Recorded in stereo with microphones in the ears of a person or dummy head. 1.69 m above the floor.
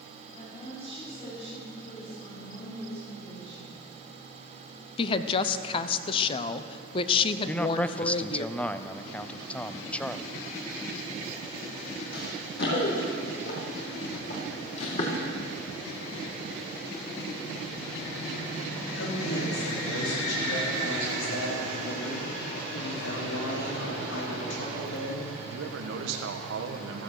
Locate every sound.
0.3 s a woman speaking: 35° left (ahead or behind), 5 m
5.0 s a woman speaking: 30° left (ahead or behind), 0.7 m
7.5 s a man speaking: 10° left (ahead or behind), 0.6 m
12.1 s running footsteps: 65° left (ahead or behind), 4 m; by 15.1 s 35° left (ahead or behind), 4 m
19.0 s a woman speaking: 70° left (ahead or behind), 4 m
25.4 s a man speaking: 75° right (ahead or behind), 1.4 m